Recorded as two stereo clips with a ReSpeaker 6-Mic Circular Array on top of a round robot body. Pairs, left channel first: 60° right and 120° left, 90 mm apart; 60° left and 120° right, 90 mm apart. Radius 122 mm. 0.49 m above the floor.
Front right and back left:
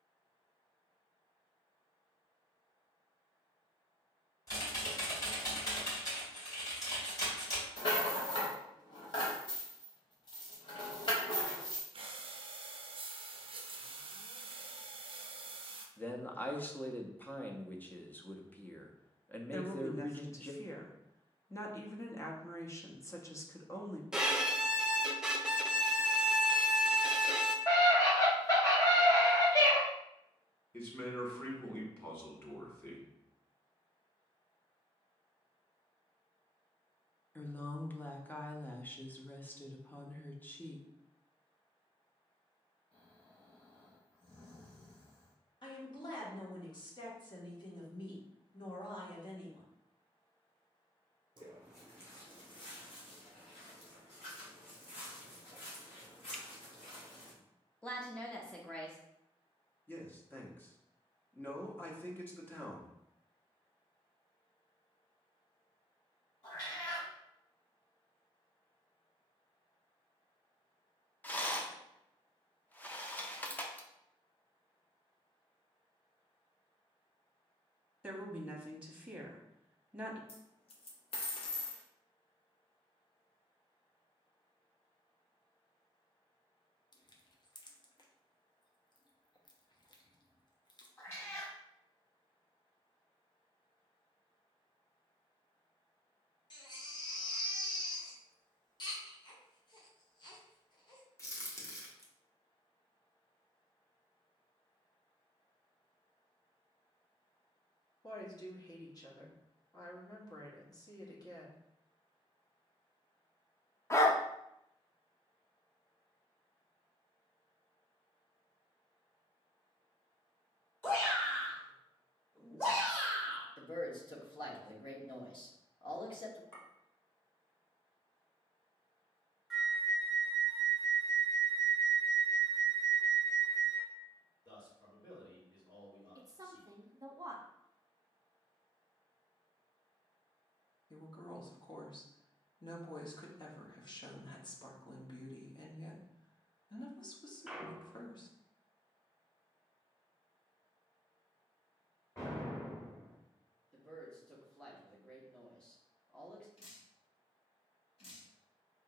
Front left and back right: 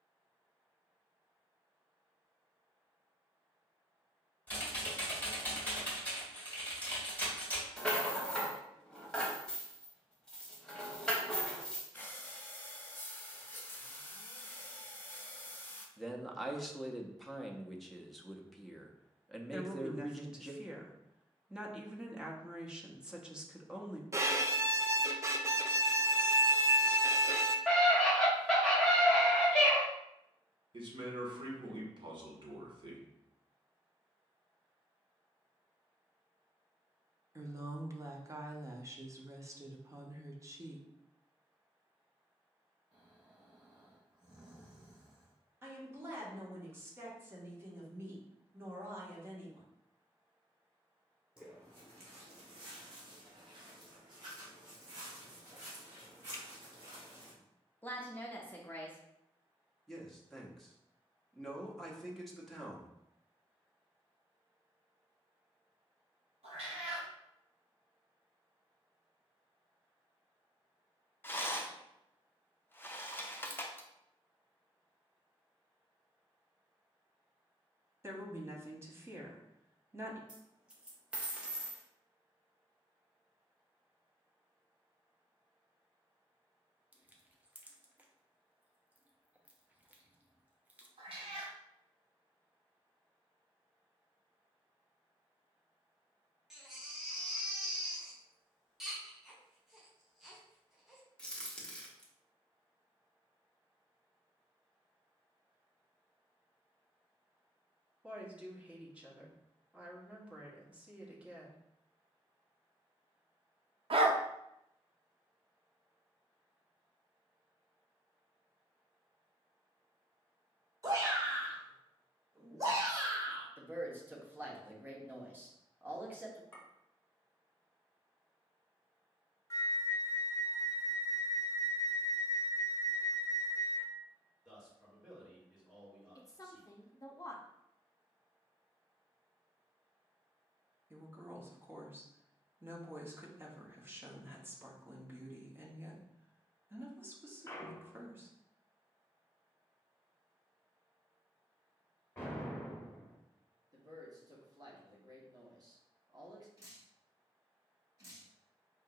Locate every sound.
4.5 s typing on a keyboard: 10° right, 1.7 m
7.8 s a rattle: 25° right, 0.5 m
11.9 s breathing: 130° left, 0.6 m
16.0 s a man speaking: 30° right, 0.7 m
19.5 s a woman speaking: 45° right, 0.9 m
24.1 s a violin: 160° right, 0.6 m
27.7 s a scream: 20° right, 1.0 m
30.7 s a man speaking: 120° right, 1.7 m
37.4 s a woman speaking: 110° right, 0.8 m
42.9 s snoring: 40° right, 1.3 m
45.6 s a woman speaking: 60° right, 1.6 m
51.4 s footsteps: 155° left, 0.5 m; by 57.3 s 75° right, 4 m
56.3 s dripping: 20° left, 0.7 m
57.8 s a woman speaking: 5° left, 0.7 m
59.9 s a man speaking: 25° right, 1.1 m
66.4 s a cat meowing: 115° right, 1.7 m
71.2 s a rattle: 5° left, 0.7 m
78.0 s a woman speaking: 165° right, 1.0 m
80.3 s a dropped coin: 40° right, 0.7 m
86.9 s crushing: 50° right, 0.8 m
91.0 s a cat meowing: 125° right, 1.3 m
96.5 s a baby crying: 35° right, 1.2 m
101.2 s a crack: 20° right, 1.3 m
108.0 s a woman speaking: 50° right, 1.3 m
113.9 s a dog barking: 120° right, 0.5 m
120.8 s a shout: 110° right, 1.4 m
123.6 s a man speaking: 55° right, 1.2 m
126.5 s a clink: straight ahead, 1.4 m
129.5 s a flute: 35° left, 0.9 m
134.4 s a man speaking: 35° right, 2 m
136.2 s a woman speaking: 90° left, 1.0 m
140.9 s a woman speaking: 60° right, 1.1 m
147.5 s a clunk: 40° left, 0.7 m
152.2 s an explosion: 5° right, 1.5 m
153.7 s a man speaking: 135° right, 1.3 m
156.6 s dripping: 60° right, 1.8 m